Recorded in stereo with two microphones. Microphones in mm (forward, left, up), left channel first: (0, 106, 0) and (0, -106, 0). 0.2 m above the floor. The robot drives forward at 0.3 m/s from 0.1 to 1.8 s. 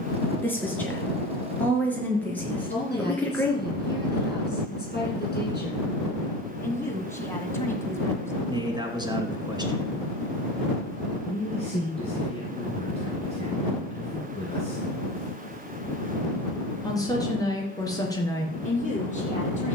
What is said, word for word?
This was Jen. Always an enthusiast. Only but we I could agree. Here in the house, in spite of the danger. And you, she added, turning to his brothers. Nay, that was out of the question. We seem to see on such a night or such a night. And you, she added, turning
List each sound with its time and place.
0.4 s a woman speaking: 10° left (ahead or behind), 3.5 m
2.6 s a woman speaking: 45° left (ahead or behind), 6.5 m
6.6 s a woman speaking: 10° left (ahead or behind), 1.9 m
8.5 s a man speaking: 20° right (ahead or behind), 2.5 m
11.2 s a man speaking: 30° left (ahead or behind), 3 m
16.8 s a woman speaking: 15° left (ahead or behind), 3.5 m
18.6 s a woman speaking: 35° left (ahead or behind), 7 m